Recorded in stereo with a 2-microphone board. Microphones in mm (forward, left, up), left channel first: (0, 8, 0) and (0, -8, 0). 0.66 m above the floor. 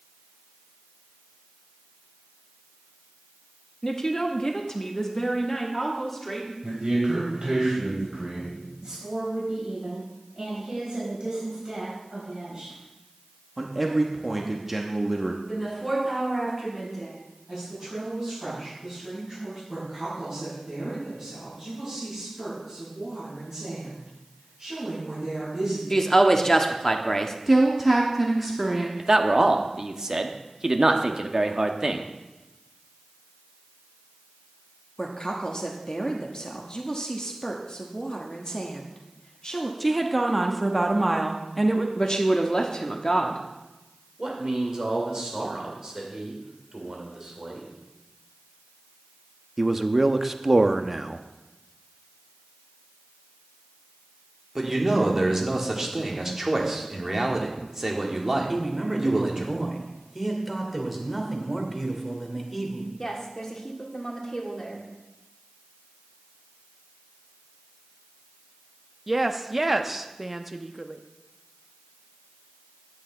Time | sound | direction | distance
3.8 | a woman speaking | 25° left (ahead or behind) | 1.2 m
6.6 | a man speaking | 55° right (ahead or behind) | 4 m
8.8 | a woman speaking | 45° right (ahead or behind) | 4.5 m
13.6 | a man speaking | 25° right (ahead or behind) | 1.0 m
15.5 | a woman speaking | 5° right (ahead or behind) | 6 m
17.5 | a woman speaking | 35° right (ahead or behind) | 6 m
19.7 | a woman speaking | 30° right (ahead or behind) | 6.5 m
25.9 | a woman speaking | 30° left (ahead or behind) | 0.9 m
27.5 | a woman speaking | 20° right (ahead or behind) | 1.1 m
29.0 | a man speaking | 45° right (ahead or behind) | 0.9 m
35.0 | a woman speaking | 35° left (ahead or behind) | 1.1 m
39.8 | a woman speaking | 5° right (ahead or behind) | 1.0 m
42.0 | a woman speaking | 35° left (ahead or behind) | 0.9 m
44.2 | a man speaking | 40° right (ahead or behind) | 2.5 m
49.6 | a man speaking | 25° right (ahead or behind) | 0.6 m
54.5 | a man speaking | 35° right (ahead or behind) | 1.7 m
58.5 | a man speaking | centre (ahead or behind) | 2.0 m
63.0 | a woman speaking | 25° left (ahead or behind) | 1.9 m
69.1 | a woman speaking | 25° right (ahead or behind) | 0.6 m